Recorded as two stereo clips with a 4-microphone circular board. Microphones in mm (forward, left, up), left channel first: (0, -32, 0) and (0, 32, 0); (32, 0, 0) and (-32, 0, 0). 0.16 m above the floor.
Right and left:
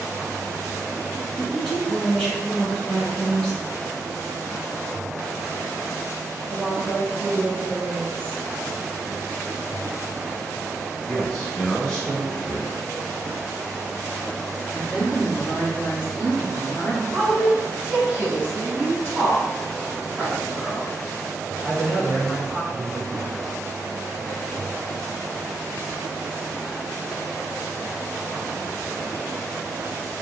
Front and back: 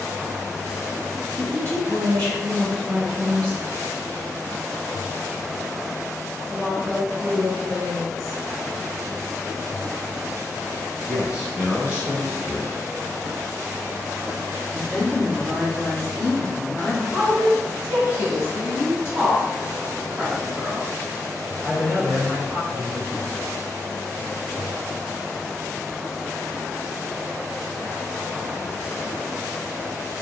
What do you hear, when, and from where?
1.4 s a woman speaking: 170° right, 1.9 m
6.5 s a woman speaking: 115° left, 1.8 m
11.1 s a man speaking: 140° right, 1.0 m
14.7 s a woman speaking: 95° right, 1.4 m
17.1 s a woman speaking: 135° left, 1.4 m
21.6 s a man speaking: 155° left, 1.7 m